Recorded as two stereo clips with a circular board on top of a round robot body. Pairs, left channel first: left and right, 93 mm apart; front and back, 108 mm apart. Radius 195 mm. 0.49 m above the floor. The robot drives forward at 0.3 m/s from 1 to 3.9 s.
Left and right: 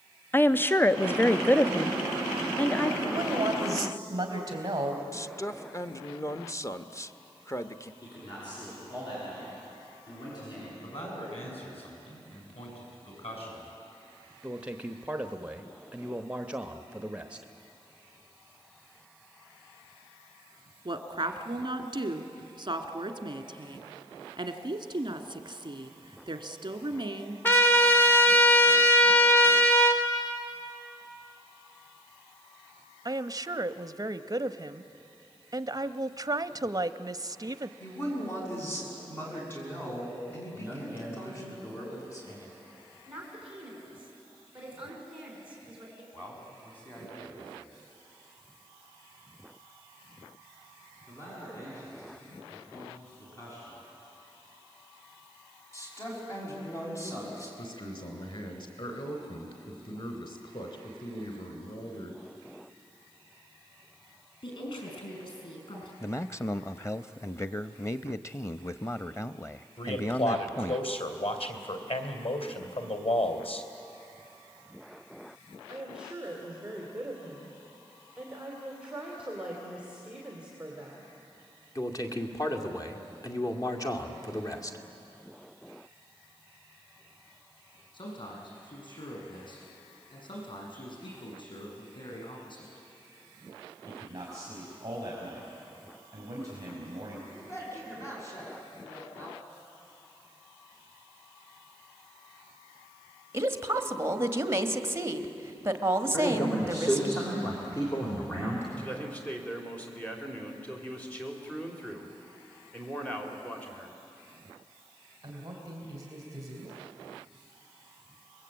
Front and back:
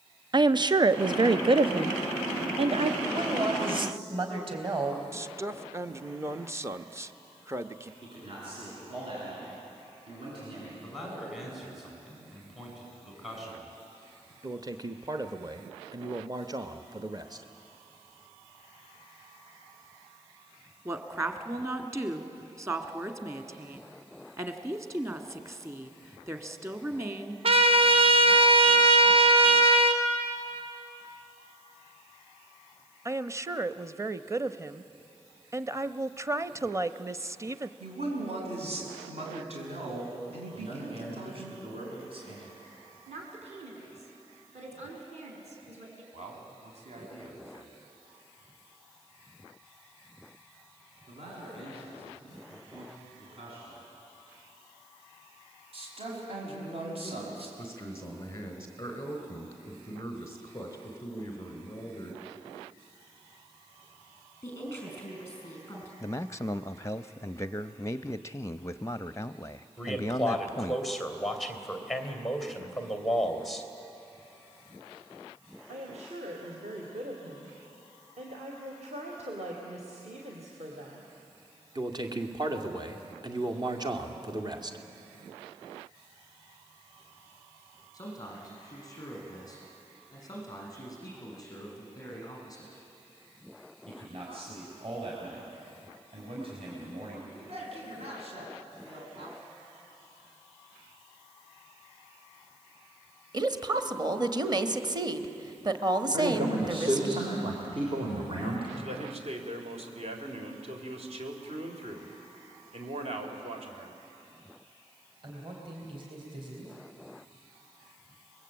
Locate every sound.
0.3 s a woman speaking: 150° left, 0.8 m; by 2.9 s 165° left, 1.2 m
3.0 s a woman speaking: 140° right, 3.5 m
5.1 s a man speaking: 130° left, 1.1 m
8.0 s a man speaking: 135° left, 9 m
10.8 s a man speaking: 95° left, 7.5 m
14.4 s a man speaking: 160° right, 1.2 m
20.9 s a woman speaking: 120° right, 2 m
27.4 s a trumpet: 160° left, 2.5 m
33.0 s a woman speaking: 125° right, 0.9 m
37.8 s a woman speaking: 155° left, 6 m
40.5 s a man speaking: 145° left, 7.5 m
43.1 s a woman speaking: 170° right, 6 m
46.1 s a man speaking: 165° left, 5 m
51.1 s a man speaking: 150° left, 7 m
55.7 s a man speaking: 150° left, 6 m
57.6 s a man speaking: 65° left, 4 m
64.4 s a woman speaking: 70° left, 6.5 m
66.0 s a man speaking: 45° left, 0.7 m
69.8 s a man speaking: 90° left, 3 m
75.7 s a woman speaking: 170° right, 2.5 m
81.8 s a man speaking: 135° left, 2.5 m
87.9 s a man speaking: 60° left, 9 m
93.9 s a man speaking: 145° right, 5 m
97.3 s a man speaking: 155° left, 7 m
103.3 s a woman speaking: 145° right, 1.8 m
106.1 s a man speaking: 150° left, 3.5 m
108.8 s a man speaking: 165° left, 3.5 m
115.2 s a man speaking: 140° right, 3.5 m